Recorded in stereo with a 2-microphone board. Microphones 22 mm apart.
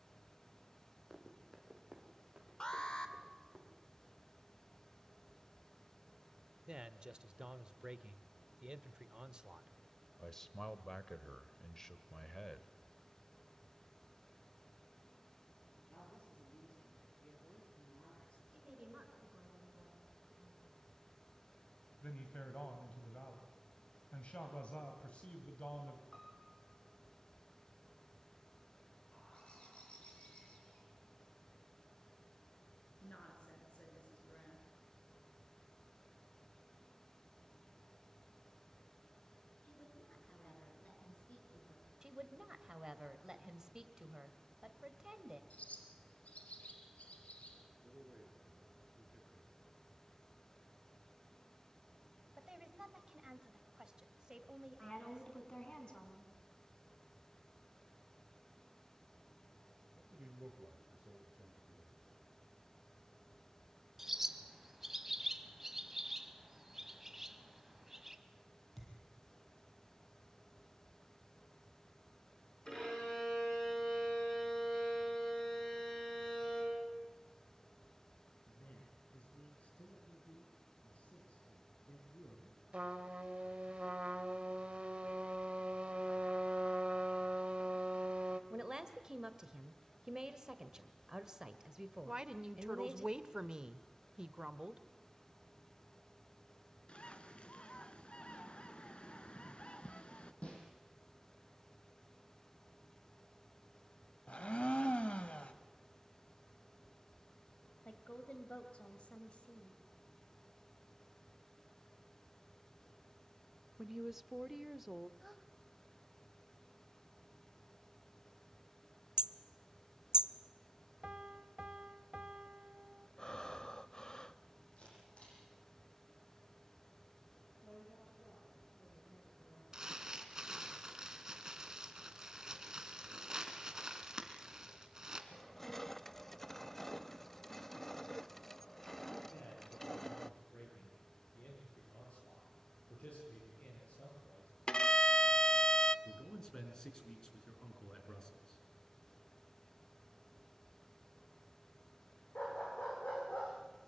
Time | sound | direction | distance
1.1 | running footsteps | 5° right (ahead or behind) | 4 m
2.6 | an alarm | 35° left (ahead or behind) | 2 m
6.7 | a man speaking | 35° right (ahead or behind) | 1.0 m
10.2 | a man speaking | 20° left (ahead or behind) | 1.4 m
15.9 | a woman speaking | 60° left (ahead or behind) | 7 m
18.5 | a woman speaking | 50° right (ahead or behind) | 5.5 m
22.0 | a man speaking | 60° left (ahead or behind) | 2.5 m
26.1 | a piano | 25° left (ahead or behind) | 3 m
29.1 | a bird | 55° left (ahead or behind) | 6 m
33.0 | a woman speaking | 60° left (ahead or behind) | 6.5 m
39.6 | a woman speaking | 75° left (ahead or behind) | 7.5 m
42.0 | a woman speaking | 30° right (ahead or behind) | 2 m
45.5 | a bird | 85° left | 3 m
47.8 | a man speaking | 15° right (ahead or behind) | 6 m
52.4 | a woman speaking | 35° right (ahead or behind) | 2.0 m
54.8 | a woman speaking | 45° left (ahead or behind) | 4.5 m
60.0 | a man speaking | 55° right (ahead or behind) | 2.5 m
64.0 | a bird | 15° right (ahead or behind) | 1.5 m
68.8 | a thud | 5° right (ahead or behind) | 5.5 m
72.7 | a violin | 30° left (ahead or behind) | 8 m
78.5 | a man speaking | 80° left | 4.5 m
82.7 | a trumpet | 60° right (ahead or behind) | 1.6 m
88.5 | a woman speaking | 25° right (ahead or behind) | 1.3 m
92.0 | a woman speaking | 35° right (ahead or behind) | 1.1 m
96.9 | a bird | 55° left (ahead or behind) | 1.1 m
100.4 | a snare drum | 60° left (ahead or behind) | 6 m
104.3 | a blender | 65° left (ahead or behind) | 1.6 m
107.8 | a woman speaking | 60° left (ahead or behind) | 2.5 m
113.8 | a woman speaking | 10° right (ahead or behind) | 0.7 m
115.2 | a gasp | 5° left (ahead or behind) | 1.5 m
119.2 | hammering | 45° right (ahead or behind) | 0.6 m
121.0 | a piano | 50° right (ahead or behind) | 0.9 m
123.2 | breathing | 35° left (ahead or behind) | 0.7 m
124.8 | a camera shutter | 60° left (ahead or behind) | 9.5 m
127.6 | a woman speaking | 70° left (ahead or behind) | 7.5 m
129.7 | crumpling | 30° right (ahead or behind) | 2 m
135.3 | crushing | 15° left (ahead or behind) | 0.7 m
139.3 | a man speaking | 80° left | 10 m
144.7 | a violin | 40° left (ahead or behind) | 0.7 m
146.1 | a man speaking | 30° left (ahead or behind) | 5 m
152.3 | a dog barking | 85° left | 8.5 m